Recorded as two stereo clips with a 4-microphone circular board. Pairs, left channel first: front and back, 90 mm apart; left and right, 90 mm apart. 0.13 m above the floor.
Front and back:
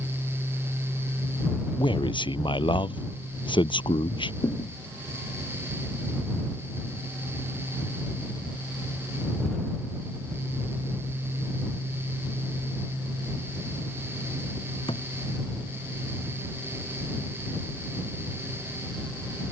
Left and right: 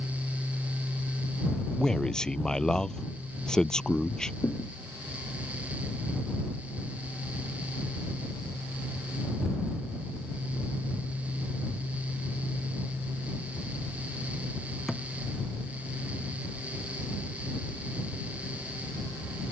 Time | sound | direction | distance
1.8 | a man speaking | 10° left | ?
4.4 | a thud | 40° left | ?
14.9 | a thud | straight ahead | ?